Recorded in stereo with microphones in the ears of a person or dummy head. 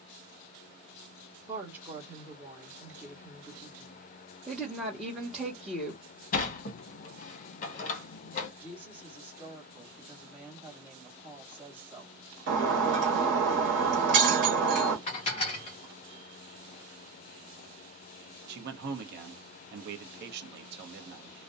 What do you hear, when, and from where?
1.5 s a woman speaking: 5° right (ahead or behind), 1.3 m
4.5 s a woman speaking: 5° left (ahead or behind), 1.1 m
6.3 s a sliding door: 50° left (ahead or behind), 0.8 m
8.6 s a woman speaking: 5° right (ahead or behind), 1.5 m
12.5 s breaking glass: 60° right (ahead or behind), 0.9 m
15.1 s dishes clattering: 40° left (ahead or behind), 1.2 m
18.5 s a man speaking: 55° right (ahead or behind), 0.7 m